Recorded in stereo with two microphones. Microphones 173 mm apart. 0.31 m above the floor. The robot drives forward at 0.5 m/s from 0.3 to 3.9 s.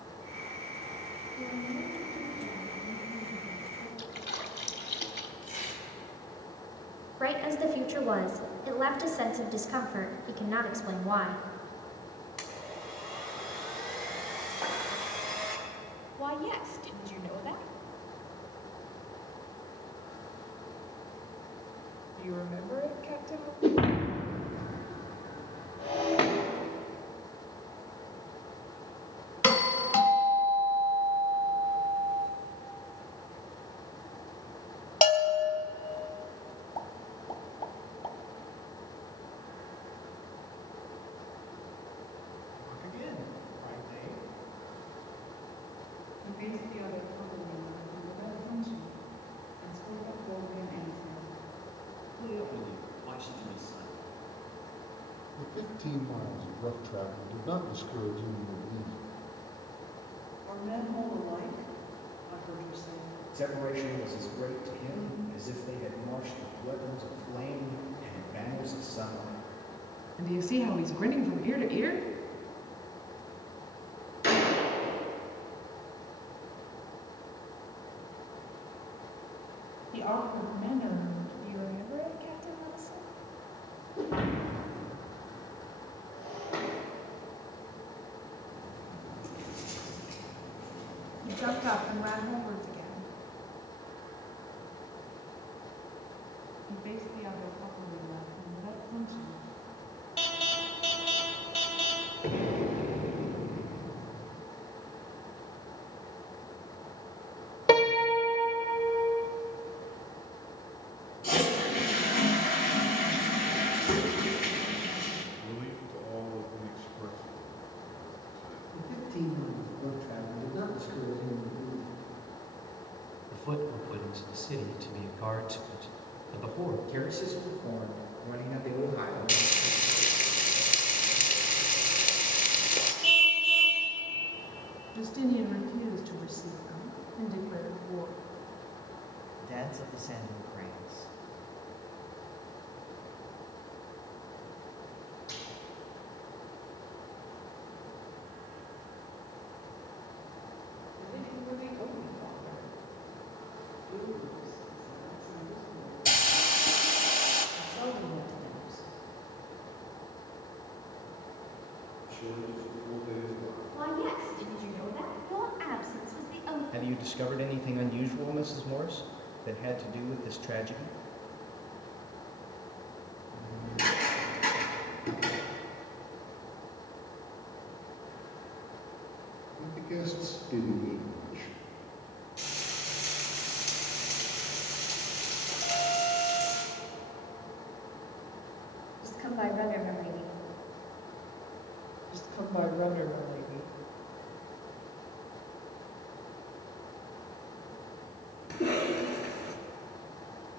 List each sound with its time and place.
1.4 s a woman speaking: 80° left, 6.5 m
4.0 s a splash: 70° left (ahead or behind), 0.9 m
5.4 s tearing paper: 50° left (ahead or behind), 2 m
7.2 s a woman speaking: 20° right (ahead or behind), 1.2 m
12.4 s a blender: centre (ahead or behind), 3 m
14.6 s a clap: 5° right (ahead or behind), 4.5 m
16.2 s a woman speaking: 35° left (ahead or behind), 1.1 m
22.2 s a woman speaking: 20° left (ahead or behind), 1.0 m
23.6 s breaking glass: 30° left (ahead or behind), 2.5 m
29.4 s a doorbell: 10° left (ahead or behind), 1.6 m
35.0 s a bell: 50° left (ahead or behind), 1.3 m
36.8 s a pop: 30° left (ahead or behind), 1.0 m
42.6 s a man speaking: 55° left (ahead or behind), 2.5 m
46.2 s a woman speaking: 75° left (ahead or behind), 5 m
52.2 s a man speaking: 40° left (ahead or behind), 3.5 m
55.4 s a man speaking: 30° left (ahead or behind), 1.2 m
60.5 s a woman speaking: 80° left, 5.5 m
63.3 s a man speaking: 50° left (ahead or behind), 6 m
70.2 s a woman speaking: 15° left (ahead or behind), 1.8 m
74.2 s a gunshot: 75° left (ahead or behind), 2.5 m
79.9 s a woman speaking: 45° left (ahead or behind), 1.2 m
81.4 s a woman speaking: 30° right (ahead or behind), 1.4 m
84.0 s breaking glass: 20° left (ahead or behind), 5 m
88.5 s writing: 70° left (ahead or behind), 5.5 m
91.2 s a woman speaking: 20° right (ahead or behind), 1.4 m
96.7 s a woman speaking: 15° right (ahead or behind), 2.5 m
100.2 s an alarm: 35° left (ahead or behind), 2.5 m
102.2 s an explosion: 50° left (ahead or behind), 0.7 m
107.7 s a piano: 25° left (ahead or behind), 0.7 m
111.2 s a toilet flushing: 65° left (ahead or behind), 2.5 m
115.4 s a man speaking: 5° left (ahead or behind), 1.4 m
118.7 s a man speaking: 65° left (ahead or behind), 4 m
123.3 s a man speaking: 5° left (ahead or behind), 1.8 m
126.9 s a man speaking: 70° left (ahead or behind), 3.5 m
129.3 s frying: 50° left (ahead or behind), 1.3 m
133.0 s a car horn: 35° left (ahead or behind), 4.5 m
134.9 s a woman speaking: 25° left (ahead or behind), 1.9 m
139.4 s a man speaking: 10° right (ahead or behind), 1.4 m
145.3 s a splash: 20° left (ahead or behind), 4.5 m
151.0 s a woman speaking: 20° left (ahead or behind), 6 m
153.7 s a woman speaking: 30° left (ahead or behind), 3 m
156.1 s a hiss: 55° left (ahead or behind), 1.0 m
157.6 s a woman speaking: 25° left (ahead or behind), 1.4 m
162.0 s a man speaking: 65° left (ahead or behind), 6.5 m
163.7 s a woman speaking: 10° right (ahead or behind), 3 m
165.2 s a woman speaking: 10° right (ahead or behind), 2.5 m
166.7 s a man speaking: 25° right (ahead or behind), 1.0 m
173.3 s dishes clattering: 55° left (ahead or behind), 2.5 m
179.6 s a man speaking: 60° left (ahead or behind), 4.5 m
182.4 s frying: 80° left, 5 m
185.6 s an alarm: 45° left (ahead or behind), 3 m
189.0 s a woman speaking: 60° left (ahead or behind), 2.0 m
192.1 s a woman speaking: 45° left (ahead or behind), 1.4 m
198.5 s a cough: 75° left (ahead or behind), 3 m